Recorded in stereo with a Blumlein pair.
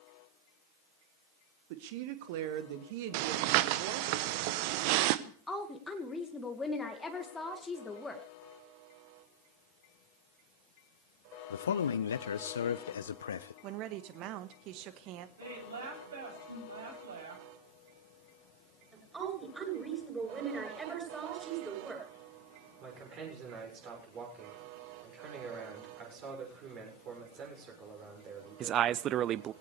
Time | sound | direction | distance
1.7 | a woman speaking | 50° right | 1.6 m
3.1 | breathing | 45° right | 1.0 m
5.3 | a woman speaking | 10° left | 2 m
11.5 | a man speaking | 65° left | 0.6 m
13.6 | a woman speaking | 40° right | 1.6 m
15.4 | a woman speaking | 65° right | 8 m
18.9 | a woman speaking | 10° right | 9.5 m
22.8 | a man speaking | 35° right | 7 m
28.6 | a man speaking | 30° right | 0.6 m